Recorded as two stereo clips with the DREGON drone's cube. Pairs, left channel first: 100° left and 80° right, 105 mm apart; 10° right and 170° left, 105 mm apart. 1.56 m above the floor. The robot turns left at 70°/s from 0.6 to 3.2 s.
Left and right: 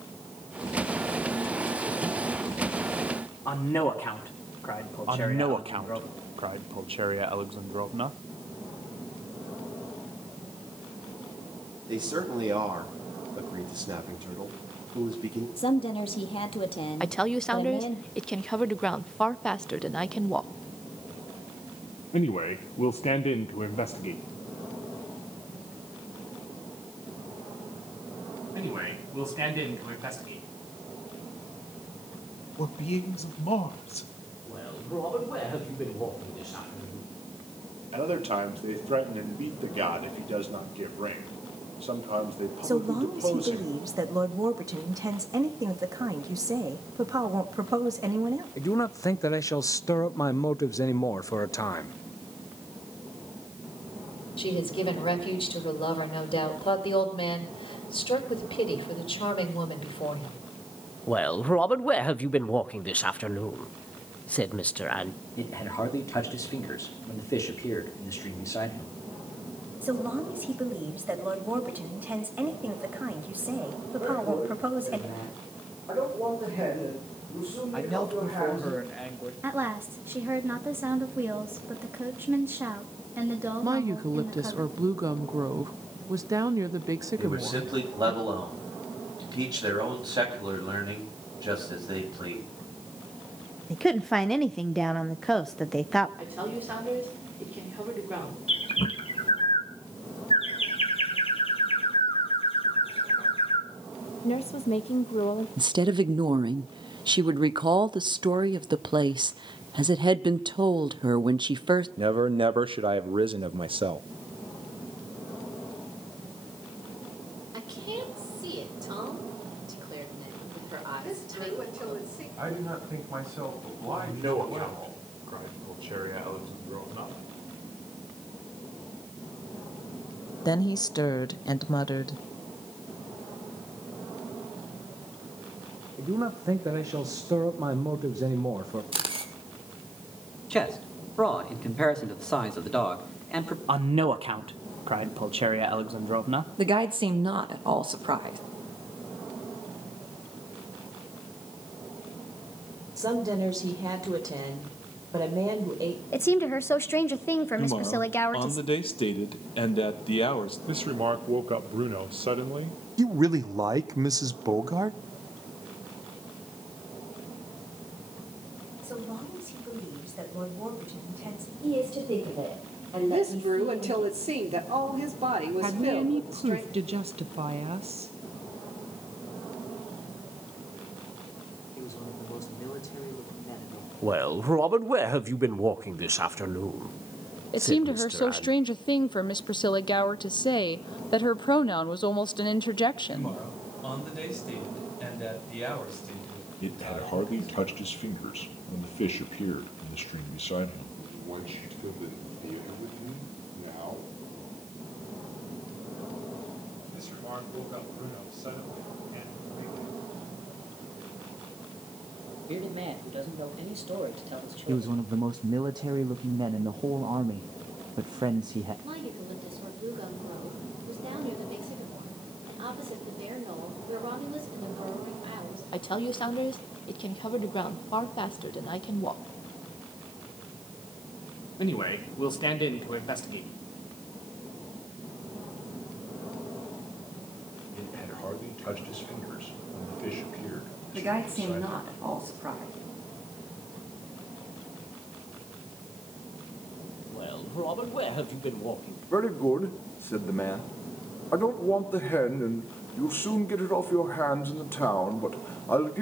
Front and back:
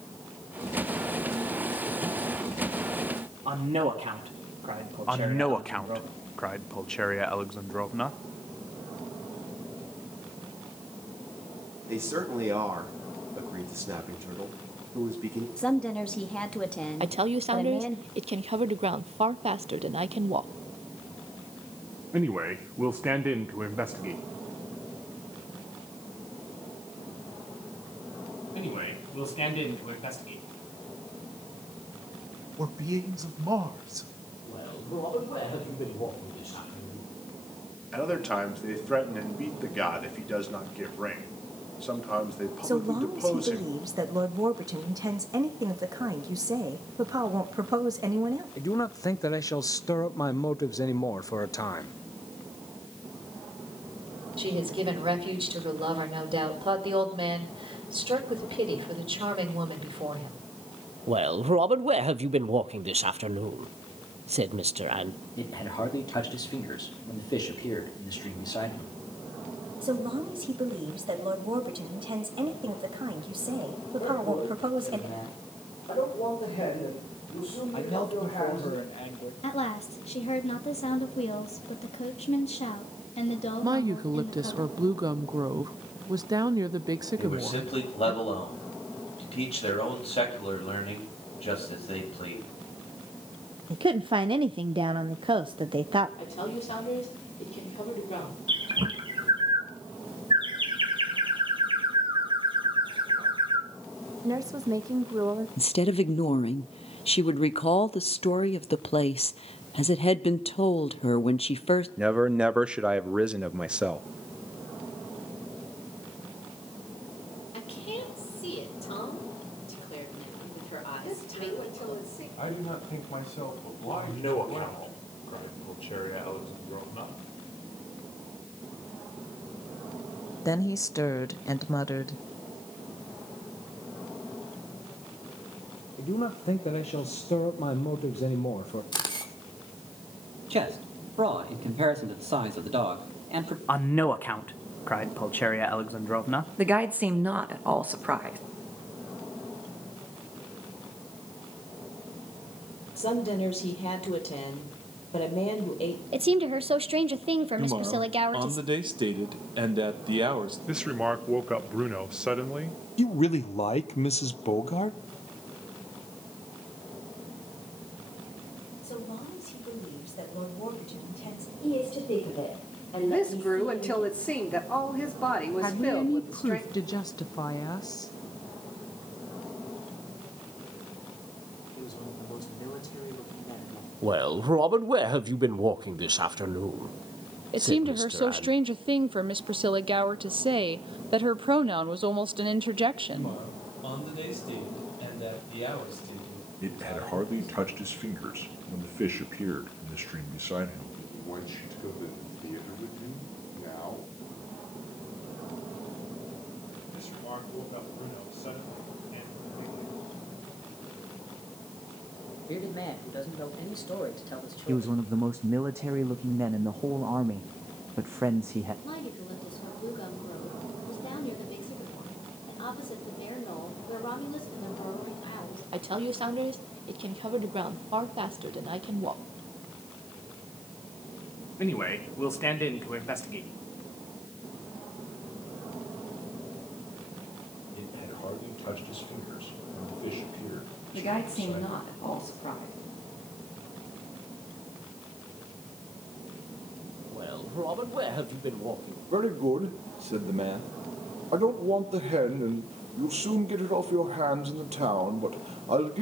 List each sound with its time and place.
3.5 s a man speaking: 160° left, 3 m
5.1 s a man speaking: 95° right, 0.7 m
11.9 s a man speaking: 125° right, 3 m
15.6 s a woman speaking: 70° left, 2 m
17.0 s a woman speaking: 175° right, 0.7 m
22.1 s a man speaking: 100° left, 0.9 m
28.5 s a man speaking: 15° right, 9 m
32.6 s a man speaking: 115° left, 2 m
34.5 s a man speaking: 15° left, 5 m
37.9 s a man speaking: 95° right, 3.5 m
42.6 s a woman speaking: 135° right, 2.5 m
48.6 s a man speaking: 40° left, 0.7 m
54.4 s a woman speaking: 135° left, 4.5 m
61.1 s a man speaking: 175° left, 0.8 m
65.4 s a man speaking: 40° left, 3.5 m
69.8 s a woman speaking: 150° right, 4 m
74.0 s a man speaking: 10° right, 7.5 m
77.7 s a man speaking: 15° left, 2.5 m
79.4 s a woman speaking: 10° right, 2.5 m
83.6 s a woman speaking: 135° right, 0.6 m
87.2 s a man speaking: 30° right, 8 m
93.7 s a woman speaking: 175° right, 0.6 m
96.2 s a woman speaking: 5° right, 5.5 m
98.5 s a bird: 130° left, 1.6 m
104.2 s a woman speaking: 115° left, 1.5 m
105.6 s a woman speaking: 35° right, 0.8 m
112.0 s a man speaking: 110° right, 0.9 m
117.5 s a woman speaking: 30° right, 5 m
121.0 s a woman speaking: straight ahead, 6.5 m
122.4 s a man speaking: 20° right, 8 m
123.9 s a man speaking: 35° right, 7 m
130.4 s a woman speaking: 45° left, 0.8 m
136.0 s a man speaking: 20° right, 1.4 m
138.9 s a camera shutter: 50° right, 2.5 m
140.5 s a man speaking: 175° right, 3 m
143.7 s a man speaking: 80° right, 0.9 m
146.6 s a woman speaking: 115° right, 1.7 m
153.0 s a woman speaking: 25° right, 5 m
156.1 s a woman speaking: 165° left, 1.0 m
157.6 s a man speaking: 130° left, 1.8 m
160.7 s a man speaking: 110° right, 1.4 m
163.0 s a man speaking: 25° right, 0.9 m
168.8 s a woman speaking: 10° right, 8.5 m
171.6 s a woman speaking: 30° right, 6 m
173.0 s a woman speaking: 90° right, 3 m
175.6 s a woman speaking: 65° right, 1.1 m
181.8 s a man speaking: 40° left, 5 m
184.0 s a man speaking: 140° right, 0.8 m
187.5 s a woman speaking: 140° left, 0.6 m
193.1 s a man speaking: 15° left, 9.5 m
196.6 s a man speaking: 105° left, 2 m
200.9 s a man speaking: 60° right, 4.5 m
206.9 s a man speaking: 30° right, 8.5 m
212.5 s a man speaking: 60° right, 3 m
214.7 s a man speaking: 125° right, 0.8 m
218.8 s a woman speaking: 45° right, 5 m
225.7 s a woman speaking: 140° left, 1.4 m
231.6 s a man speaking: 55° left, 2.5 m
237.7 s a man speaking: 20° left, 6 m
240.9 s a woman speaking: 10° right, 3 m
247.1 s a man speaking: 125° left, 1.8 m
249.1 s a man speaking: 170° left, 2.5 m